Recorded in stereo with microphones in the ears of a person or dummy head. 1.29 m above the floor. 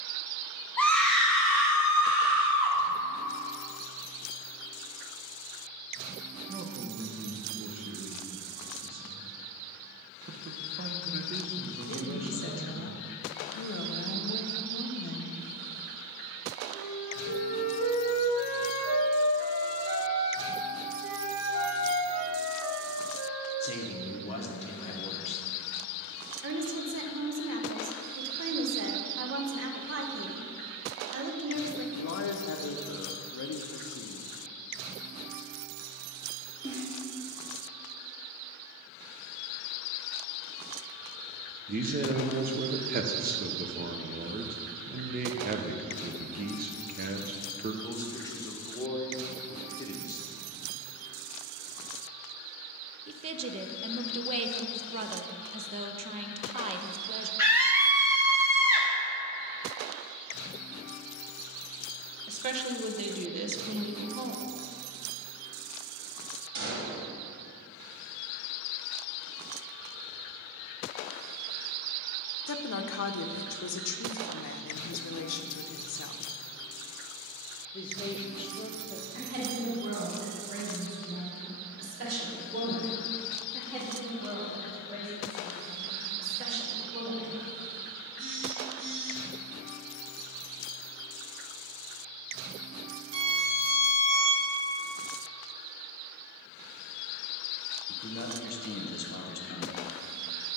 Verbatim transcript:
Saving you wasn't in my orders. Ernest had sent home some apples, which plainly said, I want some apple pie, Peter. I looked nervously. Lions have it uh, ready to receive. These animals were the pests of the farm lords, and made havoc with the geese and calves, turtles, fishes of glory, and pities. He fidgeted and looked away from his brother, as though trying to hide his pleasure. Especially would they do this when leaving home. Stepan Arkadyevich was a truthful man in his relations with himself. His patience was the head of the world that brings men, especially women. The head of the world that brings men, especially women. You do not understand this father's coming.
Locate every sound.
0.8 s a scream: centre (ahead or behind), 0.9 m; by 2.8 s 5° right (ahead or behind), 3.5 m
6.5 s a man speaking: 50° right (ahead or behind), 0.8 m
11.9 s a woman speaking: 60° left (ahead or behind), 0.8 m
16.7 s a flute: 65° right (ahead or behind), 2.5 m
23.6 s a man speaking: 35° left (ahead or behind), 0.8 m
26.4 s a woman speaking: 65° right (ahead or behind), 0.9 m
31.9 s a man speaking: 70° left (ahead or behind), 0.5 m
36.6 s a snare drum: 55° right (ahead or behind), 2.5 m
41.7 s a man speaking: 45° right (ahead or behind), 0.6 m
47.8 s a man speaking: 10° left (ahead or behind), 0.9 m
53.1 s a woman speaking: 35° right (ahead or behind), 0.6 m
57.4 s a scream: 15° right (ahead or behind), 1.3 m
62.3 s a woman speaking: 40° right (ahead or behind), 0.9 m
66.5 s a gunshot: 45° right (ahead or behind), 2 m
72.5 s a woman speaking: 70° left (ahead or behind), 0.6 m
77.7 s a man speaking: 20° left (ahead or behind), 0.7 m
79.1 s a woman speaking: 45° right (ahead or behind), 2.5 m
83.5 s a woman speaking: 35° right (ahead or behind), 3 m
88.2 s a phone buzzing: 35° right (ahead or behind), 1.1 m
93.1 s a violin: 80° right, 1.1 m
97.9 s a man speaking: 50° left (ahead or behind), 1.0 m